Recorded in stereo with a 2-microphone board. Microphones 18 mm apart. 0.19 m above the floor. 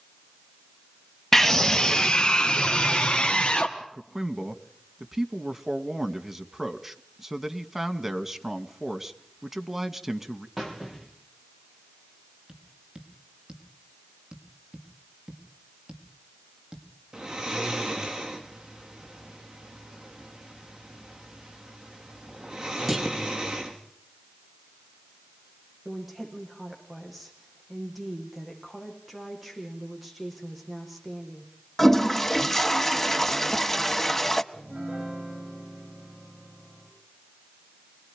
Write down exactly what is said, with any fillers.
Coquimbo, the people were forewarned of his approach, so that he found there a strong force, which obliged him to re- Though intently hot it was, indeed, that it caught a dry tree under which Jason was now standing.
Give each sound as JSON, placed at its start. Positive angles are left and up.
{"t": 1.3, "sound": "a scream", "side_deg": 15, "distance_m": 1.3}
{"t": 3.8, "sound": "a man speaking", "side_deg": -15, "distance_m": 1.9}
{"t": 10.6, "sound": "a squeak", "side_deg": -5, "distance_m": 6.5}
{"t": 12.5, "sound": "tapping", "side_deg": -30, "distance_m": 5.0}
{"t": 17.1, "sound": "snoring", "side_deg": -25, "distance_m": 5.5}
{"t": 22.9, "sound": "a clunk", "side_deg": -5, "distance_m": 4.0}
{"t": 25.9, "sound": "a woman speaking", "side_deg": 0, "distance_m": 10.0}
{"t": 31.8, "sound": "a toilet flushing", "side_deg": 15, "distance_m": 1.2}
{"t": 34.5, "sound": "a piano", "side_deg": -50, "distance_m": 8.5}